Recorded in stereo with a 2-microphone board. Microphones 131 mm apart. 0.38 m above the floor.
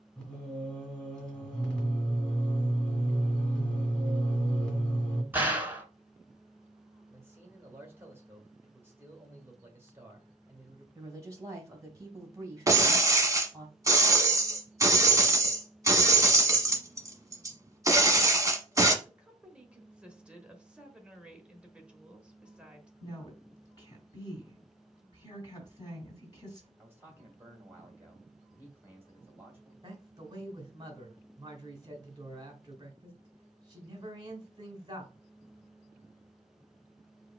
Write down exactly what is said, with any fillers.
When seen in a large telescope, it would still only look like a star, and it would. The religious life of the people briefed on. The company consisted of seven or eight individuals besides. No, it can't be. Pierre kept saying as he kissed. I was talking to Byrne a while ago. He claims that it's illogical. That's the way with Mother, Marjorie said to Dora after breakfast. She never ends things up.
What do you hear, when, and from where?
0.2 s singing: 5° left (ahead or behind), 1.8 m
5.3 s a gunshot: 15° right (ahead or behind), 0.9 m
7.1 s a man speaking: 20° right (ahead or behind), 1.4 m
10.9 s a woman speaking: 25° right (ahead or behind), 2 m
12.7 s breaking glass: 25° right (ahead or behind), 0.9 m
19.1 s a woman speaking: 10° right (ahead or behind), 1.1 m
23.0 s a woman speaking: 30° left (ahead or behind), 2 m
26.8 s a man speaking: 15° right (ahead or behind), 2.5 m
29.8 s a man speaking: 30° right (ahead or behind), 1.5 m